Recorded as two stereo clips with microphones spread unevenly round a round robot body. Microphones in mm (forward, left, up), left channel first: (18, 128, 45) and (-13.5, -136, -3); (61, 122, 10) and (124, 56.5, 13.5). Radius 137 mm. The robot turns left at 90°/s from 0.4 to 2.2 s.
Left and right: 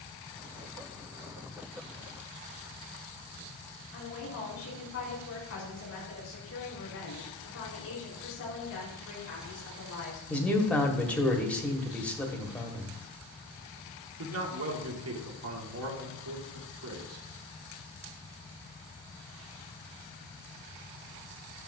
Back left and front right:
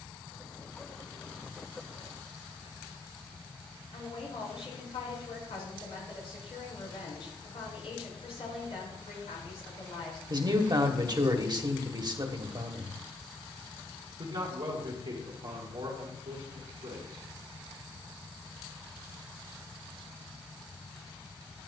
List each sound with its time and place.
3.9 s a woman speaking: 120° left, 6 m
10.3 s a man speaking: 5° right, 1.5 m
14.2 s a man speaking: 85° right, 1.9 m